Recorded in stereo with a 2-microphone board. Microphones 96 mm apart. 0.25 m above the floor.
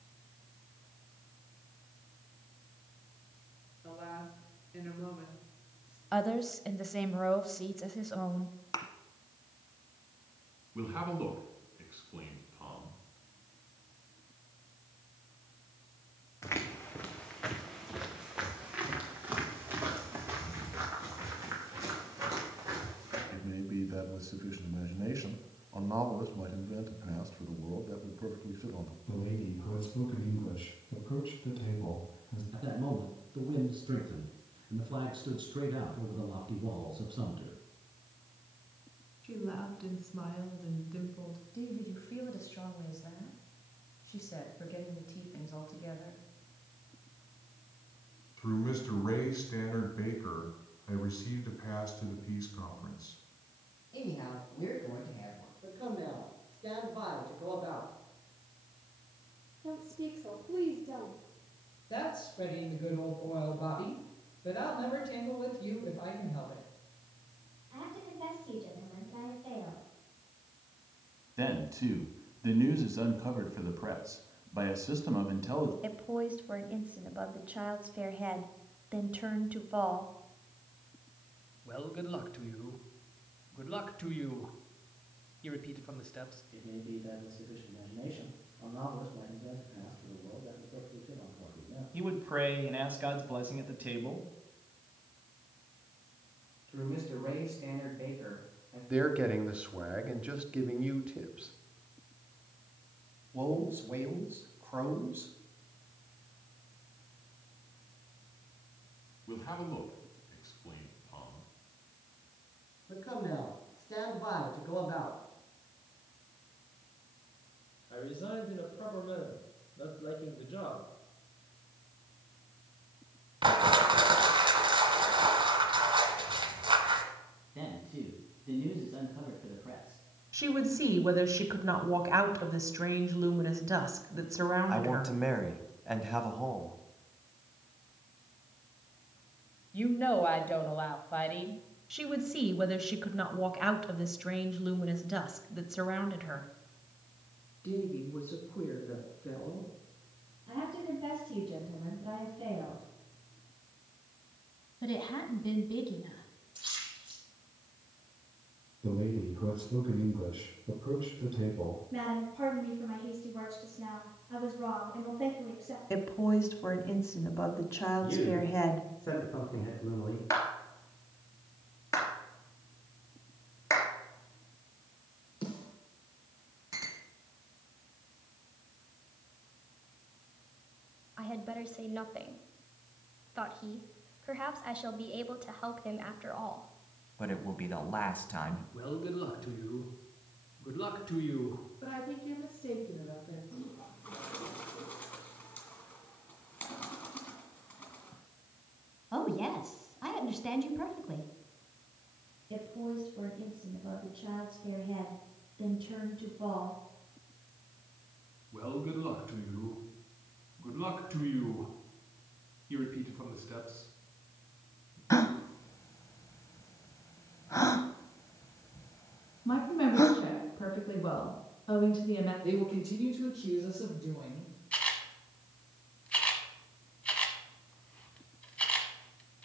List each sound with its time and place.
3.8 s a woman speaking: 10° right (ahead or behind), 4.5 m
6.1 s a woman speaking: centre (ahead or behind), 0.9 m
8.7 s a thud: 45° left (ahead or behind), 1.0 m
10.8 s a man speaking: 20° right (ahead or behind), 2.5 m
16.4 s footsteps: 30° left (ahead or behind), 1.9 m; by 23.2 s 35° right (ahead or behind), 6 m
23.3 s a man speaking: 35° right (ahead or behind), 1.3 m
29.1 s a man speaking: 70° left (ahead or behind), 4.5 m
32.5 s a man speaking: 60° right (ahead or behind), 2.5 m
39.2 s a woman speaking: centre (ahead or behind), 3 m
41.5 s a woman speaking: 30° left (ahead or behind), 1.7 m
48.4 s a man speaking: 40° left (ahead or behind), 3 m
53.9 s a man speaking: 45° left (ahead or behind), 2 m
55.6 s a man speaking: 50° right (ahead or behind), 5 m
59.6 s a woman speaking: 35° right (ahead or behind), 7 m
61.9 s a woman speaking: 50° left (ahead or behind), 3.5 m
67.7 s a woman speaking: 55° right (ahead or behind), 7 m
71.4 s a man speaking: 35° right (ahead or behind), 1.3 m
75.8 s a woman speaking: 15° right (ahead or behind), 0.9 m
81.7 s a man speaking: 10° left (ahead or behind), 1.1 m
86.5 s a man speaking: 35° right (ahead or behind), 5 m
91.9 s a man speaking: 20° right (ahead or behind), 1.6 m
96.7 s a man speaking: 30° right (ahead or behind), 5 m
98.9 s a man speaking: 15° right (ahead or behind), 1.0 m
103.3 s a man speaking: 25° right (ahead or behind), 1.9 m
109.3 s a man speaking: 40° left (ahead or behind), 2 m
112.9 s a man speaking: 40° left (ahead or behind), 3.5 m
117.9 s a man speaking: 65° left (ahead or behind), 3.5 m
123.4 s crushing: 60° right (ahead or behind), 1.3 m
127.5 s a man speaking: 20° right (ahead or behind), 2 m
130.3 s a woman speaking: 35° right (ahead or behind), 1.2 m
134.7 s a man speaking: 5° right (ahead or behind), 1.2 m
139.7 s a woman speaking: 20° left (ahead or behind), 1.1 m
141.9 s a woman speaking: 5° right (ahead or behind), 1.1 m
147.6 s a woman speaking: 20° left (ahead or behind), 3.5 m
150.5 s a woman speaking: 60° right (ahead or behind), 5.5 m
154.8 s a woman speaking: 50° left (ahead or behind), 1.6 m
156.6 s a splash: 50° right (ahead or behind), 6 m
158.8 s a man speaking: 60° right (ahead or behind), 5.5 m
161.9 s a woman speaking: 30° right (ahead or behind), 4 m
165.9 s a woman speaking: 30° left (ahead or behind), 1.4 m
168.0 s a man speaking: 45° left (ahead or behind), 2.5 m
170.3 s a clap: 35° left (ahead or behind), 3 m
175.4 s a snare drum: 60° left (ahead or behind), 3 m
176.7 s a clink: 40° right (ahead or behind), 1.3 m
181.2 s a woman speaking: 10° right (ahead or behind), 0.9 m
187.2 s a man speaking: 15° left (ahead or behind), 1.1 m
188.7 s a man speaking: 55° left (ahead or behind), 2.5 m
191.8 s a woman speaking: 65° left (ahead or behind), 4 m
193.5 s a bird: 20° left (ahead or behind), 2 m
199.1 s a woman speaking: 5° right (ahead or behind), 1.6 m
202.5 s a woman speaking: 60° right (ahead or behind), 5.5 m
208.5 s a man speaking: 25° right (ahead or behind), 2.5 m
215.1 s a gasp: 35° left (ahead or behind), 0.7 m
219.4 s a woman speaking: 60° left (ahead or behind), 2.5 m
222.4 s a man speaking: 40° right (ahead or behind), 4.5 m
224.7 s a camera shutter: 15° left (ahead or behind), 1.5 m